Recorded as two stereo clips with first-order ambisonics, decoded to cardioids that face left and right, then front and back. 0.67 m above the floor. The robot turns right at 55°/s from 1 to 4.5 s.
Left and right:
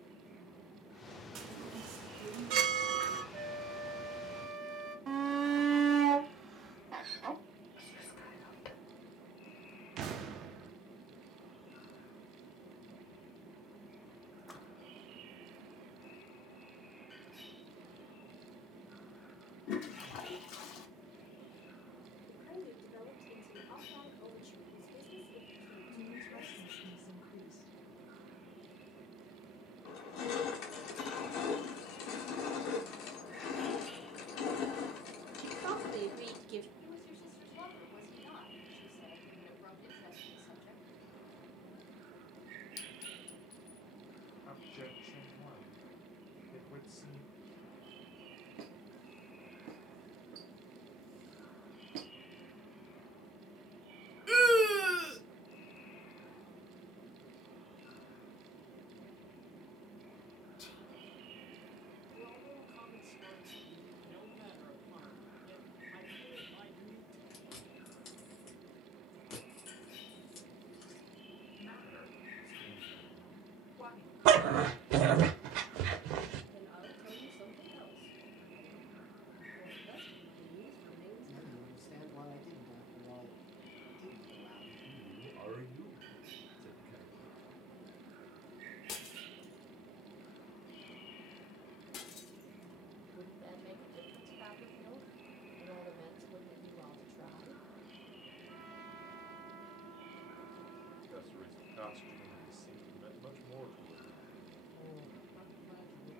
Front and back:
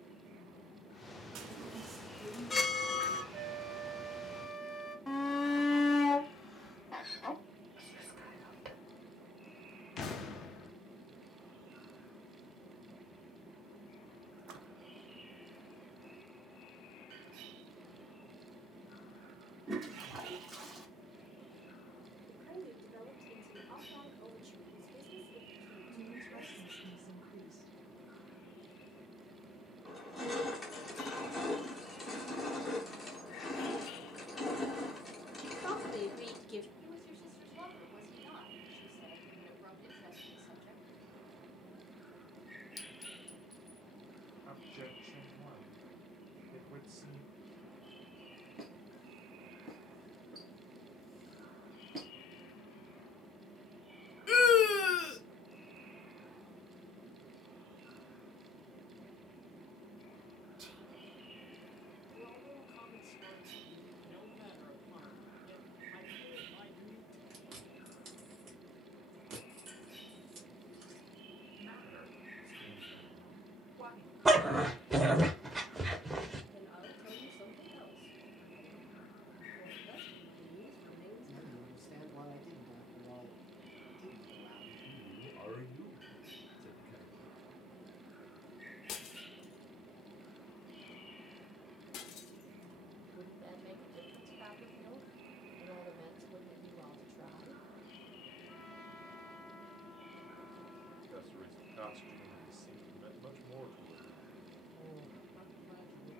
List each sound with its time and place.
1.4 s a chime: 140° right, 0.7 m; by 3.2 s 35° right, 0.7 m
3.3 s a flute: 130° right, 0.6 m; by 5.0 s 65° right, 0.6 m
5.1 s a shout: 70° right, 0.6 m
7.8 s whispering: 110° left, 2.5 m
10.0 s an explosion: 55° right, 0.7 m
14.4 s a splash: 175° left, 0.7 m
19.7 s a toilet flushing: 105° left, 0.9 m
22.3 s a woman speaking: 105° left, 3 m
25.9 s a woman speaking: 115° left, 2 m
29.9 s crushing: 80° left, 1.3 m
35.4 s a woman speaking: 85° right, 1.3 m
36.8 s a woman speaking: 105° left, 2.5 m
42.8 s a clink: 75° left, 0.5 m
44.5 s a man speaking: 145° left, 1.5 m
48.6 s a squeak: 105° right, 1.6 m
54.3 s a scream: 15° right, 0.7 m
60.6 s whispering: 125° left, 3 m
62.1 s a man speaking: 60° right, 1.0 m
67.3 s chewing: 135° left, 2 m
71.6 s a man speaking: 155° left, 1.5 m
74.2 s a dog barking: 100° right, 0.6 m
76.5 s a woman speaking: 90° right, 1.4 m
81.2 s a man speaking: 95° left, 1.1 m
84.8 s a man speaking: 70° right, 2 m
88.9 s breaking glass: 40° left, 0.6 m
93.2 s a woman speaking: 135° right, 0.7 m
98.5 s a trumpet: 90° right, 2 m
101.1 s a man speaking: 135° right, 0.8 m
104.7 s a man speaking: 120° left, 1.5 m